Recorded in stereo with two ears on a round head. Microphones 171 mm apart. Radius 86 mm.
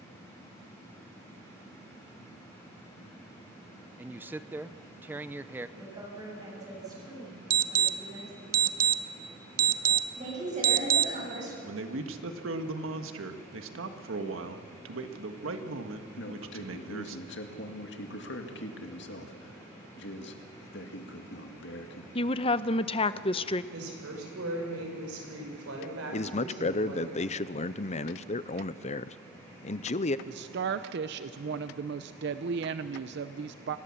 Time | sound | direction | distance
4.0 | a man speaking | 10° right (ahead or behind) | 0.7 m
5.8 | a woman speaking | 20° right (ahead or behind) | 7.5 m
7.5 | an alarm | 45° right (ahead or behind) | 0.8 m
10.2 | a woman speaking | 40° right (ahead or behind) | 9.5 m
11.6 | a man speaking | 75° right (ahead or behind) | 1.6 m
16.2 | a man speaking | 65° left (ahead or behind) | 2.5 m
22.1 | a woman speaking | 30° left (ahead or behind) | 0.7 m
23.7 | a woman speaking | 90° right | 5.5 m
26.1 | a man speaking | 35° left (ahead or behind) | 0.6 m
30.3 | a woman speaking | 60° right (ahead or behind) | 0.6 m